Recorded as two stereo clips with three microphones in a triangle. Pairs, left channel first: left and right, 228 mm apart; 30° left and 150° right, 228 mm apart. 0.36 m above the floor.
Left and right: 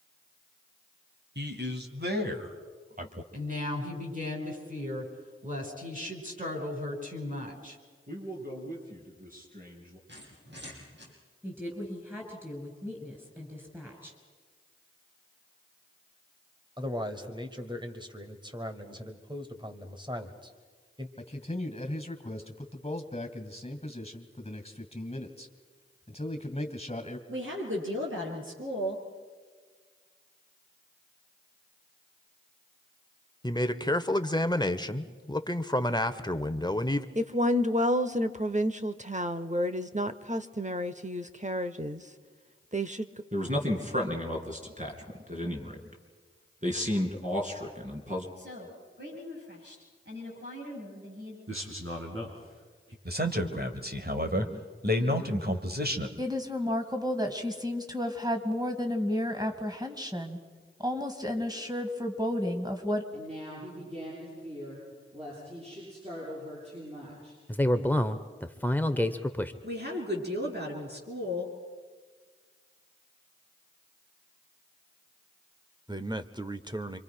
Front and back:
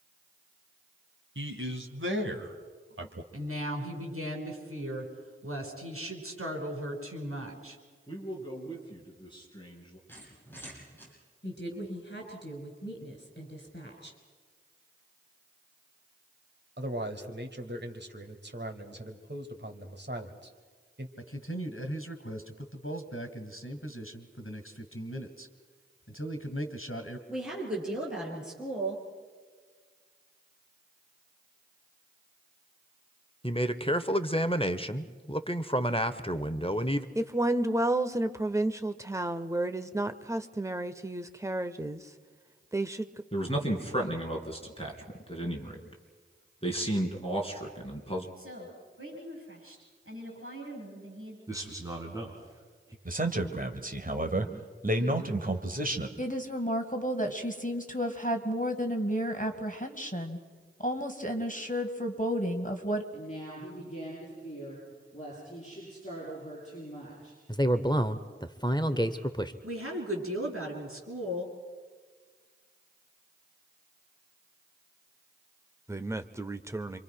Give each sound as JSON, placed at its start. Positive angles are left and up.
{"t": 1.4, "sound": "a man speaking", "azimuth_deg": -125, "distance_m": 2.5}
{"t": 3.3, "sound": "a woman speaking", "azimuth_deg": -145, "distance_m": 4.5}
{"t": 8.1, "sound": "a man speaking", "azimuth_deg": -40, "distance_m": 5.5}
{"t": 10.1, "sound": "a squeak", "azimuth_deg": -50, "distance_m": 5.0}
{"t": 11.4, "sound": "a woman speaking", "azimuth_deg": -10, "distance_m": 5.0}
{"t": 16.8, "sound": "a man speaking", "azimuth_deg": -155, "distance_m": 2.0}
{"t": 21.2, "sound": "a man speaking", "azimuth_deg": 30, "distance_m": 2.0}
{"t": 27.3, "sound": "a woman speaking", "azimuth_deg": -65, "distance_m": 7.0}
{"t": 33.4, "sound": "a man speaking", "azimuth_deg": 50, "distance_m": 0.9}
{"t": 37.1, "sound": "a woman speaking", "azimuth_deg": -85, "distance_m": 0.9}
{"t": 43.3, "sound": "a man speaking", "azimuth_deg": -35, "distance_m": 3.5}
{"t": 48.4, "sound": "a woman speaking", "azimuth_deg": -125, "distance_m": 9.5}
{"t": 51.5, "sound": "a man speaking", "azimuth_deg": -75, "distance_m": 4.5}
{"t": 53.0, "sound": "a man speaking", "azimuth_deg": -115, "distance_m": 1.8}
{"t": 56.2, "sound": "a woman speaking", "azimuth_deg": -20, "distance_m": 2.0}
{"t": 63.1, "sound": "a woman speaking", "azimuth_deg": -30, "distance_m": 8.5}
{"t": 67.5, "sound": "a man speaking", "azimuth_deg": 25, "distance_m": 0.8}
{"t": 69.6, "sound": "a woman speaking", "azimuth_deg": -130, "distance_m": 5.0}
{"t": 75.9, "sound": "a man speaking", "azimuth_deg": -100, "distance_m": 0.8}